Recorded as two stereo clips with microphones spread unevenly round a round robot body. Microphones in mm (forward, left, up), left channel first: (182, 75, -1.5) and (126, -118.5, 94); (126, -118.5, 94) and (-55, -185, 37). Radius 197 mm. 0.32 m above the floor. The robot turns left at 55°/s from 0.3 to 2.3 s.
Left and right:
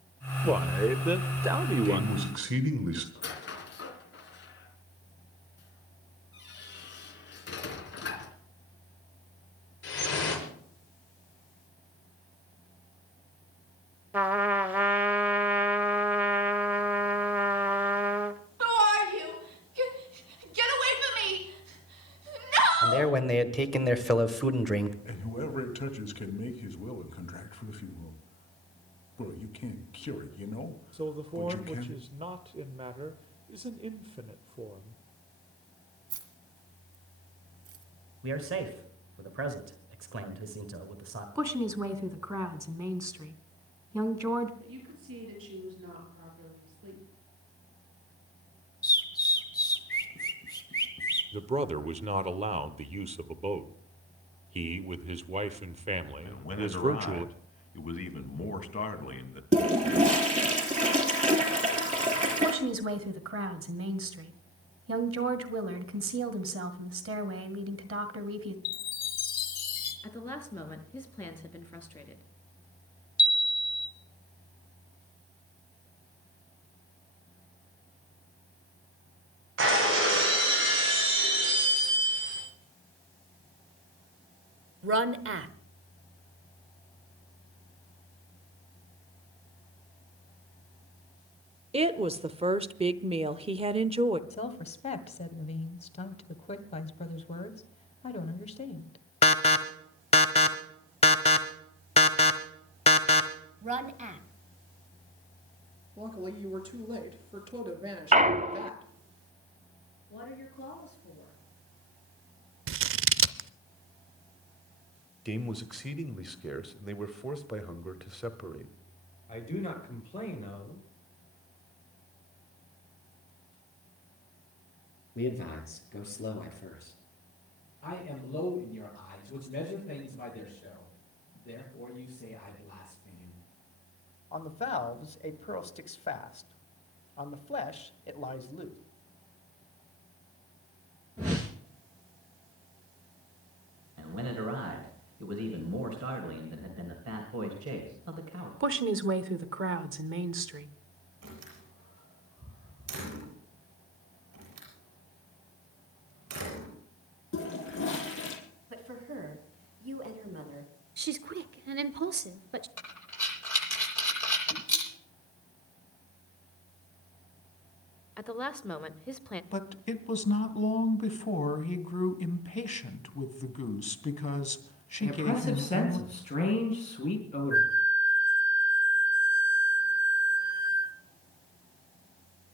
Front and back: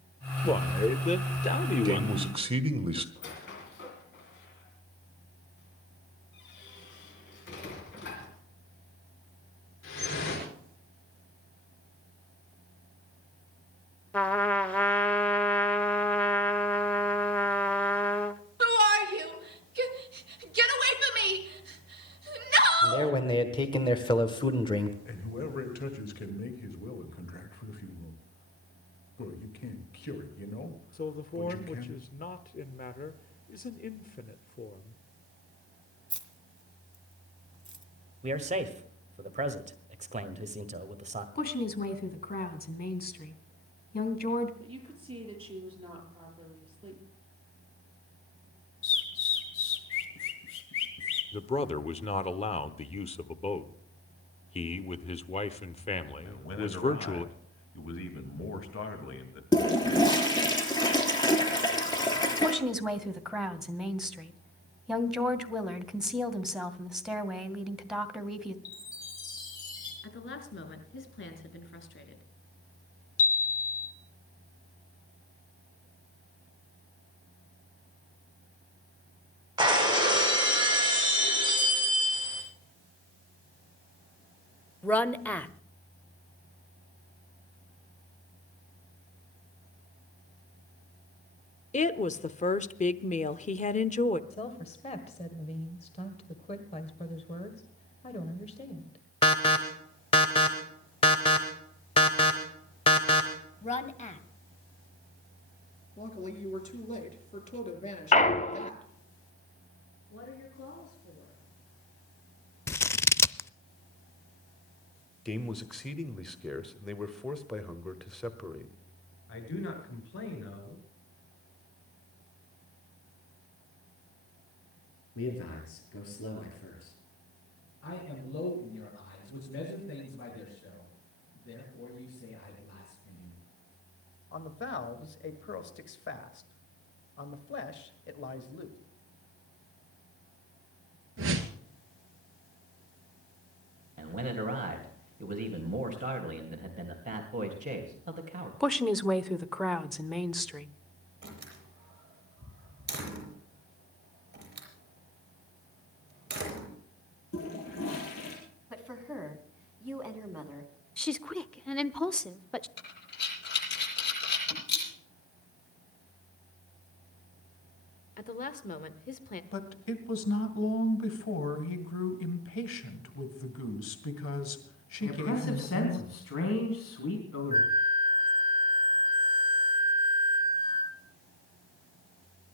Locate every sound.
0.4 s a man speaking: 90° left, 0.8 m; by 2.2 s 5° right, 0.8 m
1.9 s a man speaking: 120° right, 1.8 m; by 3.0 s 145° right, 1.8 m
3.1 s a squeak: 75° left, 2.5 m
9.8 s dripping: 65° left, 7.5 m
14.1 s a trumpet: 130° left, 0.7 m
18.6 s a shout: 135° right, 3.5 m
22.8 s a man speaking: 95° left, 1.4 m
25.1 s a man speaking: 70° left, 2.5 m
30.9 s a man speaking: 15° right, 1.2 m
36.1 s keys jangling: 100° right, 2.5 m
38.2 s a man speaking: 150° right, 1.5 m
41.4 s a woman speaking: 25° right, 3 m
44.6 s a woman speaking: 100° right, 7 m
48.8 s a bird: 20° left, 2.5 m
51.3 s a man speaking: 25° right, 1.2 m
56.2 s a man speaking: 50° left, 3 m
59.5 s a toilet flushing: 50° right, 4 m
62.4 s a woman speaking: 80° right, 2.5 m
68.7 s a chime: 100° left, 2 m
70.0 s a woman speaking: straight ahead, 5 m
73.2 s a chime: 25° left, 3 m
79.6 s breaking glass: 90° right, 5 m
84.8 s a woman speaking: 75° right, 1.2 m
91.7 s a woman speaking: 15° right, 1.0 m
94.3 s a woman speaking: 90° left, 1.7 m
99.2 s an alarm: 95° left, 1.0 m
103.6 s a woman speaking: 40° right, 2.5 m
106.0 s a woman speaking: 35° right, 5.5 m
108.1 s a clunk: 40° right, 0.7 m
110.1 s a woman speaking: 50° left, 6 m
112.7 s scissors: 70° right, 0.7 m
115.2 s a man speaking: 130° left, 1.1 m
119.3 s a man speaking: 20° left, 7.5 m
125.2 s a man speaking: 40° left, 6.5 m
127.8 s a man speaking: 35° left, 8 m
134.3 s a man speaking: 55° left, 1.8 m
141.2 s a whoosh: 175° right, 1.6 m
144.0 s a man speaking: 135° right, 3 m
148.6 s a woman speaking: 95° right, 1.4 m
151.2 s a door slam: 130° right, 7.5 m
157.3 s a toilet flushing: 55° left, 4.5 m
158.7 s a woman speaking: 80° right, 4 m
161.0 s a woman speaking: 110° right, 0.8 m
162.8 s breathing: 5° right, 10 m
168.2 s a woman speaking: 60° left, 1.1 m
169.5 s a woman speaking: 40° left, 2 m
175.0 s a man speaking: 30° left, 3.5 m
177.5 s a flute: 30° right, 3.5 m